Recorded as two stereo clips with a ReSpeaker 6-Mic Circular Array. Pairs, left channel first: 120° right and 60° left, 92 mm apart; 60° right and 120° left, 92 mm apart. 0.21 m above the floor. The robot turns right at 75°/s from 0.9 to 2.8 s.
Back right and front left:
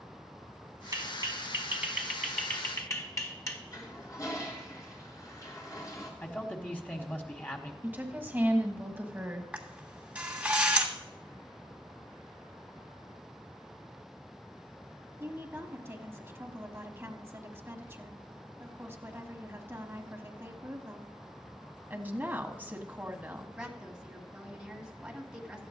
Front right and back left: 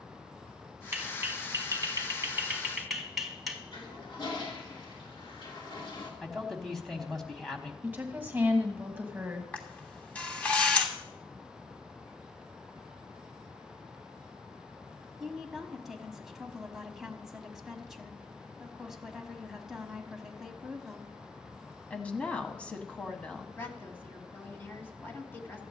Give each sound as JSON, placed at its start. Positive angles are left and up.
{"t": 0.9, "sound": "a clap", "azimuth_deg": 65, "distance_m": 1.5}
{"t": 3.7, "sound": "a toilet flushing", "azimuth_deg": -75, "distance_m": 3.0}
{"t": 6.2, "sound": "a man speaking", "azimuth_deg": -140, "distance_m": 1.3}
{"t": 7.8, "sound": "a woman speaking", "azimuth_deg": 90, "distance_m": 1.4}
{"t": 9.5, "sound": "a camera shutter", "azimuth_deg": -5, "distance_m": 1.7}
{"t": 15.2, "sound": "a woman speaking", "azimuth_deg": 40, "distance_m": 1.0}
{"t": 21.9, "sound": "a woman speaking", "azimuth_deg": 5, "distance_m": 1.1}
{"t": 23.6, "sound": "a woman speaking", "azimuth_deg": -15, "distance_m": 1.8}